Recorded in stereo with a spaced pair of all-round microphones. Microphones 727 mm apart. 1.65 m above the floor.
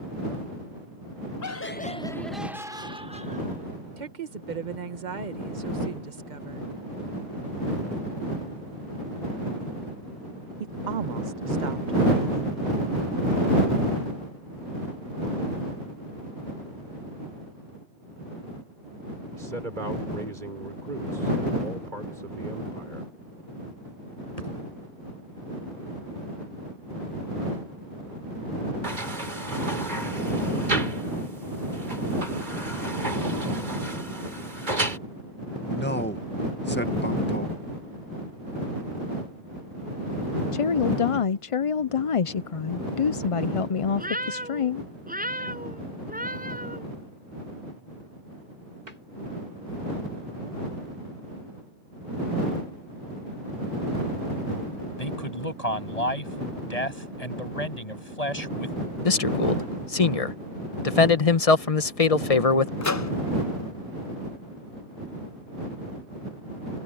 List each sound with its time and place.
1.4 s laughter: 30° left (ahead or behind); by 3.7 s 10° right (ahead or behind)
4.0 s a woman speaking: 75° right (ahead or behind)
10.6 s a woman speaking: 75° right (ahead or behind)
19.3 s a man speaking: 85° right
24.4 s a thud: 55° left (ahead or behind)
28.8 s a sliding door: 85° right
35.7 s a man speaking: 15° left (ahead or behind)
40.5 s a woman speaking: 50° left (ahead or behind)
44.0 s a cat meowing: 10° right (ahead or behind)
48.9 s a cupboard door: 75° right (ahead or behind)
55.0 s a man speaking: 55° left (ahead or behind)
59.0 s a man speaking: 50° left (ahead or behind)
62.8 s a microwave: 25° left (ahead or behind)